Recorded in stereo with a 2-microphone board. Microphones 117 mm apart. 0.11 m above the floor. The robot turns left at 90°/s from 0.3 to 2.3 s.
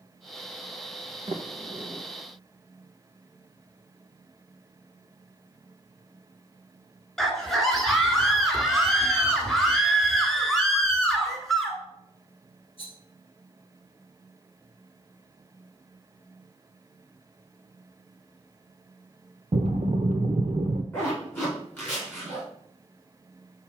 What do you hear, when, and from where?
1.3 s a sliding door: 55° right (ahead or behind), 1.0 m
7.2 s a scream: centre (ahead or behind), 1.6 m
12.8 s a rattle: 50° left (ahead or behind), 3.5 m
19.5 s breathing: 70° right (ahead or behind), 0.8 m
20.9 s a zipper: 15° left (ahead or behind), 3.5 m